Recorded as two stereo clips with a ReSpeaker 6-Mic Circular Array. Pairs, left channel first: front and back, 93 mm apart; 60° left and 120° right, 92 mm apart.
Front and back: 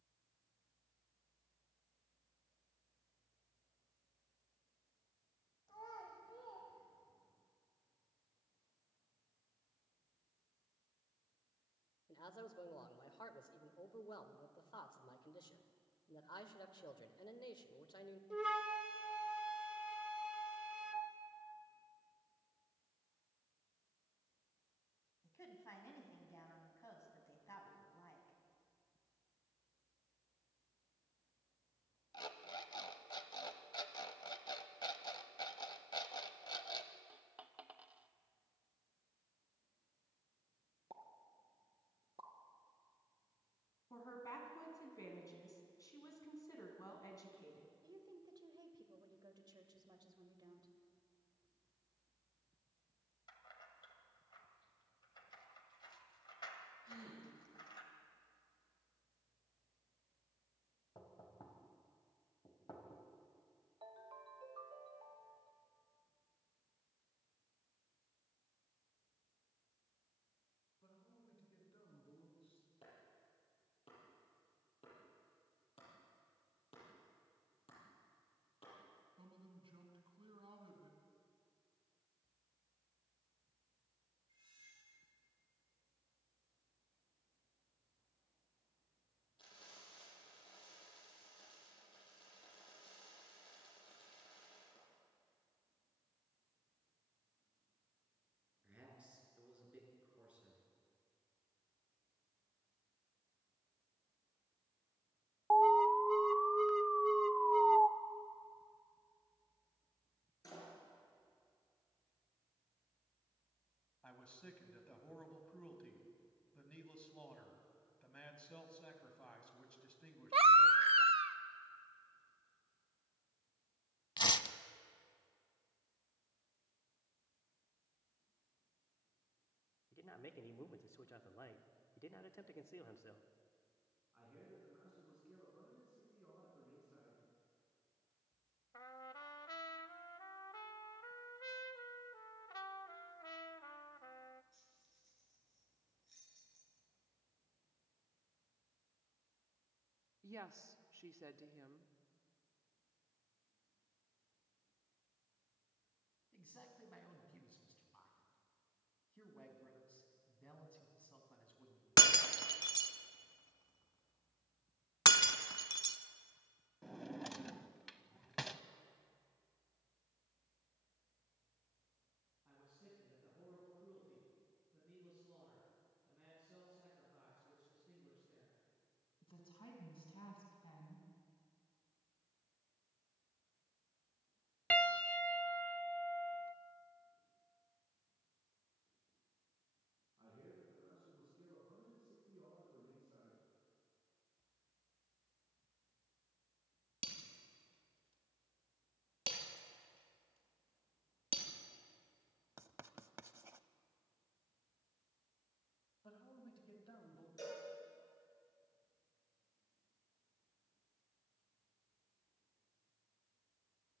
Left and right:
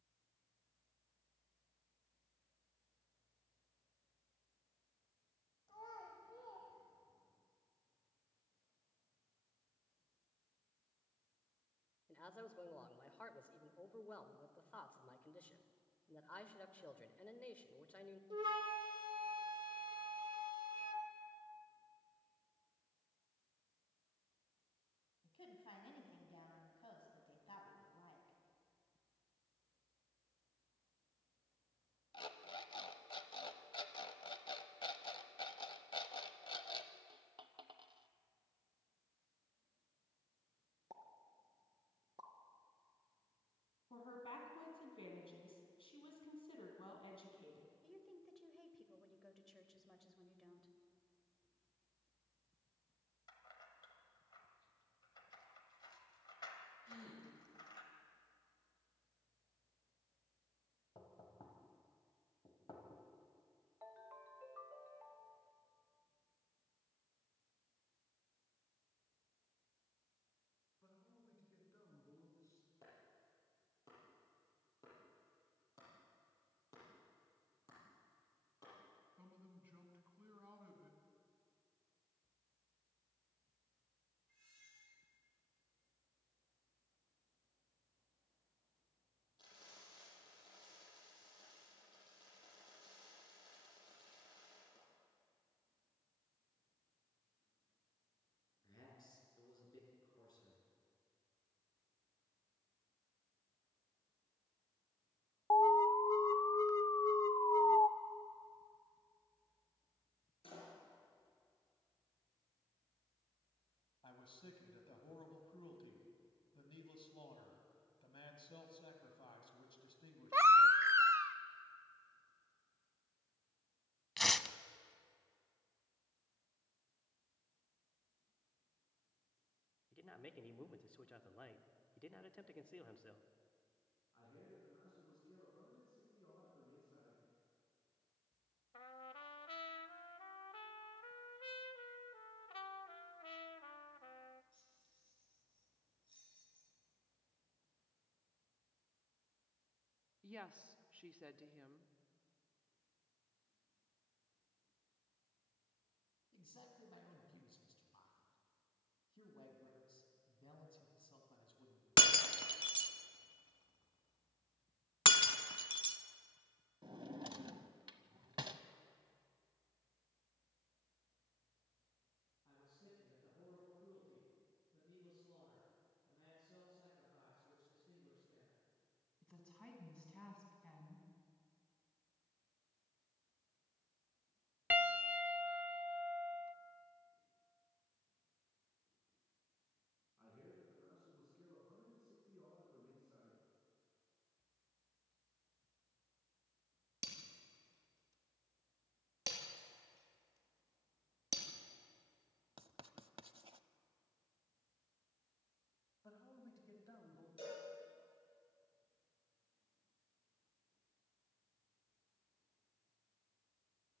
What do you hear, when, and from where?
5.7 s a child speaking: 35° left, 2 m; by 7.4 s 5° left, 1.9 m
12.1 s a man speaking: 10° right, 1.3 m
18.3 s a flute: 100° right, 1.3 m
25.2 s a woman speaking: 55° left, 3.5 m
32.1 s an alarm clock: 35° left, 1.0 m
37.1 s a dropped coin: 105° right, 0.9 m
40.9 s a pop: 165° right, 1.6 m
43.9 s a woman speaking: 50° left, 4 m
47.8 s a woman speaking: 150° left, 2.5 m
53.3 s keys jangling: 25° left, 2.0 m
56.8 s a gasp: 130° left, 7 m
61.0 s knocking: 35° left, 2.5 m
63.8 s a ringtone: 175° left, 1.9 m
70.8 s a man speaking: 5° left, 6.5 m
72.8 s chopping: 10° left, 8.5 m
79.2 s a man speaking: 170° left, 4 m
84.3 s a squeak: 140° left, 7 m
89.4 s frying: 25° left, 8.5 m
94.8 s a pop: 20° left, 7 m
98.6 s a man speaking: 105° left, 6.5 m
105.5 s an alarm: 90° left, 0.7 m
110.4 s a door slam: 50° left, 5.5 m
114.0 s a man speaking: 75° left, 3 m
120.3 s a baby crying: straight behind, 0.6 m
124.2 s tearing paper: 25° right, 0.5 m
129.9 s a man speaking: 5° right, 1.0 m
134.1 s a man speaking: 100° left, 6 m
138.7 s a trumpet: 45° left, 0.5 m
144.5 s keys jangling: 90° left, 6 m
150.2 s a woman speaking: straight behind, 0.8 m
156.3 s a man speaking: 75° left, 3.5 m
162.0 s breaking glass: 40° left, 0.9 m
166.8 s a drawer: 90° right, 0.7 m
172.4 s a man speaking: 100° left, 5.5 m
179.2 s a woman speaking: 15° right, 4 m
184.7 s a piano: 60° right, 0.6 m
190.2 s a man speaking: 155° left, 5.5 m
197.0 s breaking glass: 175° right, 2.5 m
202.6 s writing: 120° right, 0.6 m
206.0 s a man speaking: 15° left, 3.5 m
207.4 s a cowbell: 45° left, 8.5 m